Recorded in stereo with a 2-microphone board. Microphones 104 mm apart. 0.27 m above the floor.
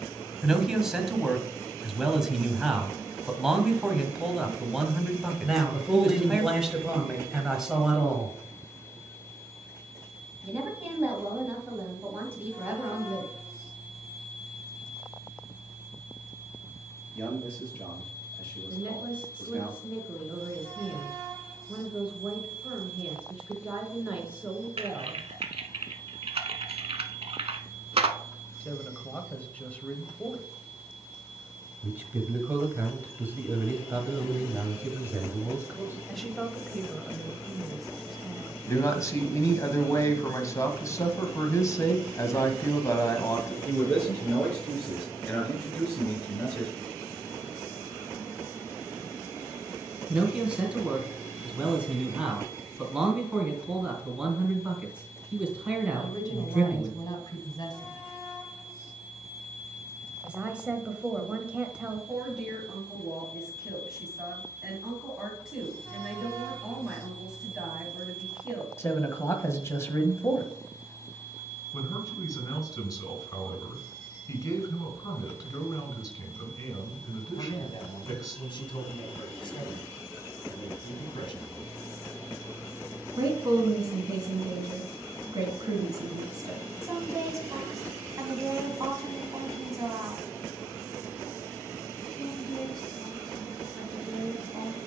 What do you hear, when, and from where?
0.4 s a man speaking: 5° right (ahead or behind), 1.3 m
5.4 s a man speaking: 5° right (ahead or behind), 1.2 m
10.4 s a woman speaking: 20° right (ahead or behind), 2 m
17.1 s a man speaking: 10° left (ahead or behind), 5 m
18.7 s a woman speaking: 10° right (ahead or behind), 3.5 m
24.8 s typing on a keyboard: 65° right (ahead or behind), 0.7 m
28.6 s a man speaking: 15° left (ahead or behind), 1.0 m
31.8 s a man speaking: 20° right (ahead or behind), 1.5 m
36.1 s a woman speaking: centre (ahead or behind), 1.0 m
38.7 s a man speaking: 30° left (ahead or behind), 1.3 m
43.6 s a man speaking: 10° left (ahead or behind), 4.5 m
50.1 s a man speaking: 10° right (ahead or behind), 3 m
56.0 s a woman speaking: 40° left (ahead or behind), 2 m
60.2 s a woman speaking: 10° right (ahead or behind), 1.2 m
62.1 s a woman speaking: 5° right (ahead or behind), 2 m
68.8 s a man speaking: 25° left (ahead or behind), 1.3 m
71.7 s a man speaking: 30° left (ahead or behind), 2.5 m
77.3 s a man speaking: 50° left (ahead or behind), 1.7 m
83.2 s a woman speaking: 40° right (ahead or behind), 2.5 m
86.8 s a woman speaking: 30° right (ahead or behind), 2.5 m
92.1 s a woman speaking: 5° left (ahead or behind), 3 m